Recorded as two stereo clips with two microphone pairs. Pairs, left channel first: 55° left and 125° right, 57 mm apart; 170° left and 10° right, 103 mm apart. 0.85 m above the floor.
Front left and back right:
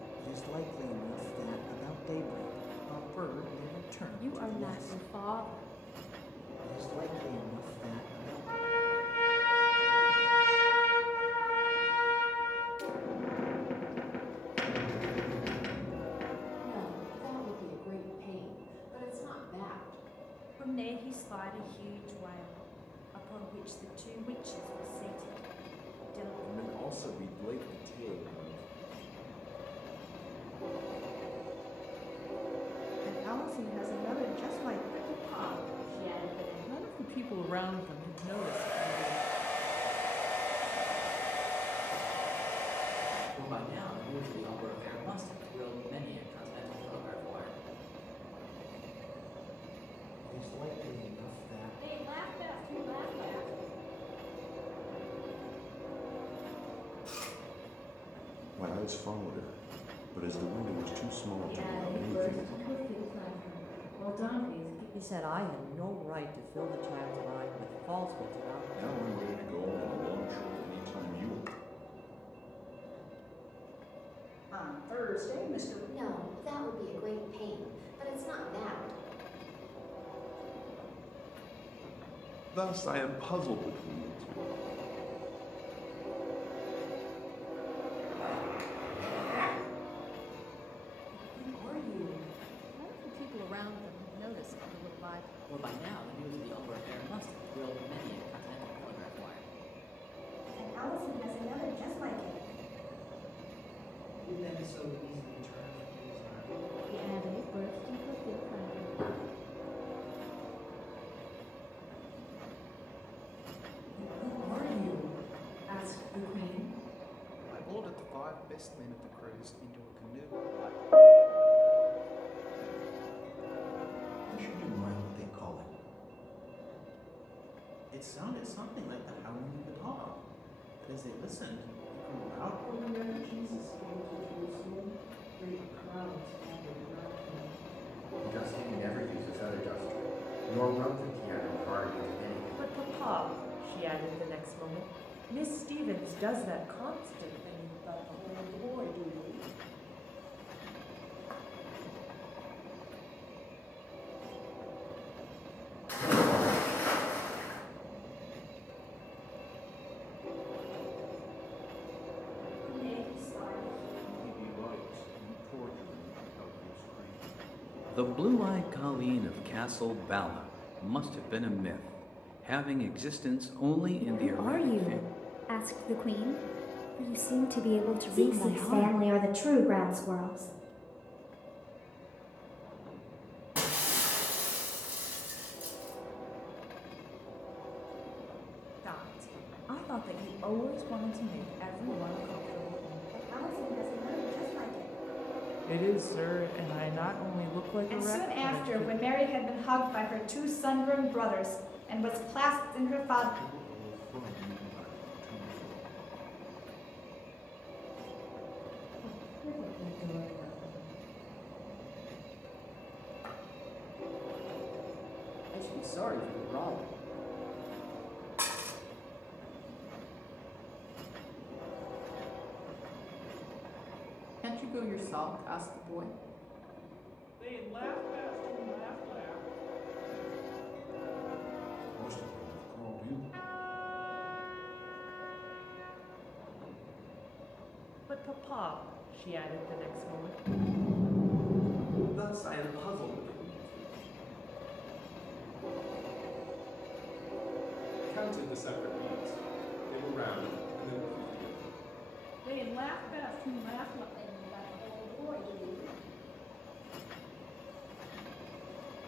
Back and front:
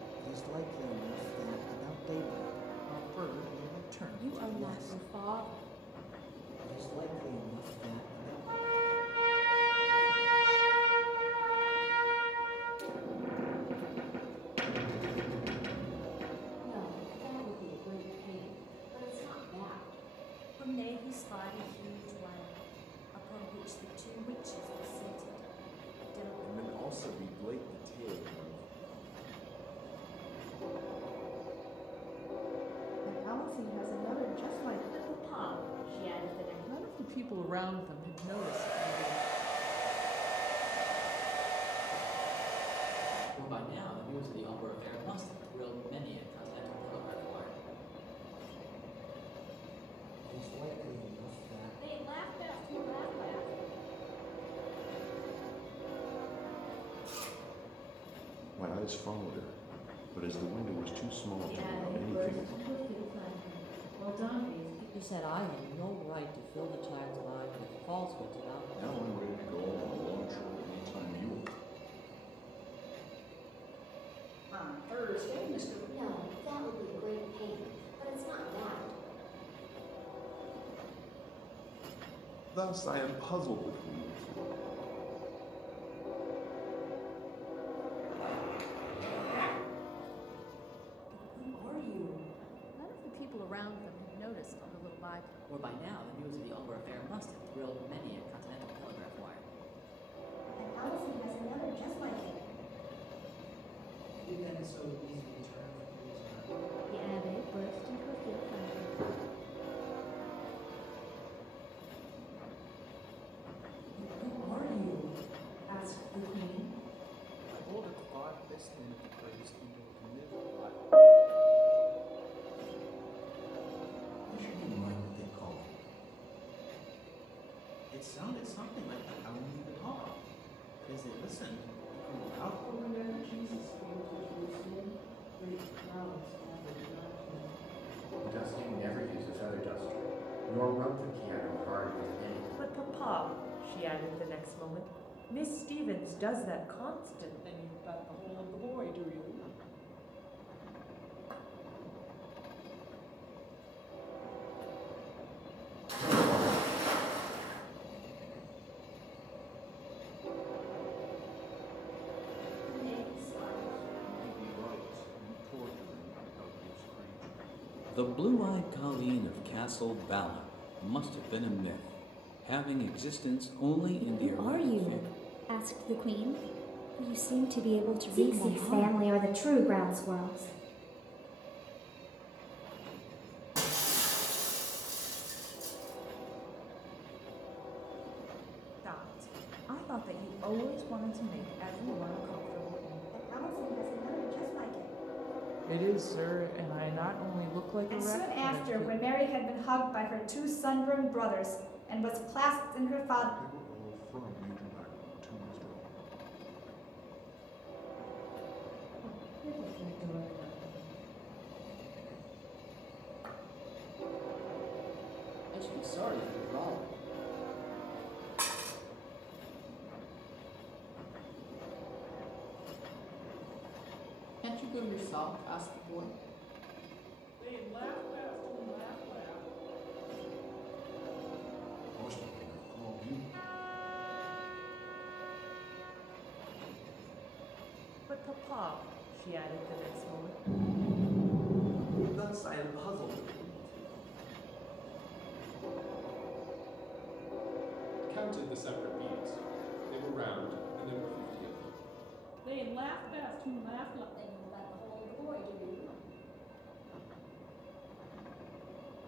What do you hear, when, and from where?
0.2 s a man speaking: 40° left, 0.7 m
4.2 s a woman speaking: straight ahead, 0.8 m
6.6 s a man speaking: 165° left, 1.9 m
8.5 s a trumpet: 15° left, 3 m
12.8 s a squeak: 15° right, 3 m
16.6 s a woman speaking: 20° left, 2 m
20.6 s a woman speaking: 125° left, 1.1 m
26.4 s a man speaking: 45° left, 0.8 m
33.0 s a woman speaking: 155° left, 0.8 m
34.9 s a woman speaking: 120° right, 1.6 m
36.7 s a woman speaking: 30° left, 0.8 m
38.2 s a hair dryer: 115° left, 2 m
43.4 s a man speaking: 165° right, 2 m
50.2 s a man speaking: 5° right, 2.5 m
51.8 s a woman speaking: 140° right, 2 m
57.0 s chewing: 20° right, 1.6 m
58.6 s a man speaking: 115° right, 0.9 m
61.5 s a woman speaking: 40° left, 1.7 m
64.9 s a man speaking: 165° right, 0.6 m
68.8 s a man speaking: 145° right, 1.2 m
71.5 s chopping: 90° left, 0.8 m
74.5 s a woman speaking: 25° left, 3.5 m
75.9 s a woman speaking: 35° right, 3 m
82.5 s a man speaking: 130° left, 0.7 m
88.0 s a zipper: 175° right, 2 m
91.1 s a woman speaking: 10° right, 2 m
92.8 s a woman speaking: 125° right, 0.6 m
95.5 s a man speaking: 35° left, 0.9 m
100.6 s a woman speaking: 170° right, 4 m
104.2 s a man speaking: 135° left, 3.5 m
106.9 s a woman speaking: 95° right, 0.6 m
109.0 s a gunshot: 35° right, 1.9 m
114.0 s a woman speaking: 170° right, 3.5 m
117.5 s a man speaking: 20° right, 0.9 m
120.9 s a piano: 85° right, 0.6 m
124.3 s a man speaking: 165° left, 1.9 m
127.9 s a man speaking: 135° right, 1.4 m
132.6 s a woman speaking: 165° right, 1.9 m
138.2 s a man speaking: 25° left, 3 m
142.6 s a woman speaking: 130° right, 1.0 m
147.4 s a woman speaking: 85° right, 1.4 m
151.3 s footsteps: straight ahead, 1.4 m
155.9 s a splash: straight ahead, 3 m
162.6 s a woman speaking: 145° left, 3 m
164.2 s a man speaking: 40° left, 0.7 m
167.9 s a man speaking: 170° left, 0.6 m
174.0 s a woman speaking: 5° left, 0.6 m
178.1 s a woman speaking: 70° right, 0.9 m
183.6 s breaking glass: 60° right, 1.7 m
188.8 s a woman speaking: 45° left, 0.8 m
193.1 s a woman speaking: 155° right, 2.5 m
195.7 s a woman speaking: 30° left, 0.6 m
197.9 s a woman speaking: 125° left, 1.4 m
203.4 s a man speaking: 90° right, 1.1 m
209.0 s a woman speaking: 60° left, 1.1 m
213.2 s footsteps: 25° left, 1.7 m
215.5 s a man speaking: 15° left, 1.2 m
218.4 s dishes clattering: 75° right, 0.7 m
224.4 s a woman speaking: 170° right, 1.2 m
227.4 s a woman speaking: 130° left, 1.8 m
232.0 s a man speaking: 80° left, 1.4 m
233.3 s a trumpet: 5° right, 1.8 m
238.1 s a woman speaking: 20° left, 0.8 m
240.5 s breathing: 130° left, 1.7 m
242.1 s a man speaking: 110° left, 2 m
248.0 s a man speaking: 30° left, 1.5 m
252.4 s a woman speaking: 15° left, 0.8 m
254.2 s a woman speaking: 130° left, 3.5 m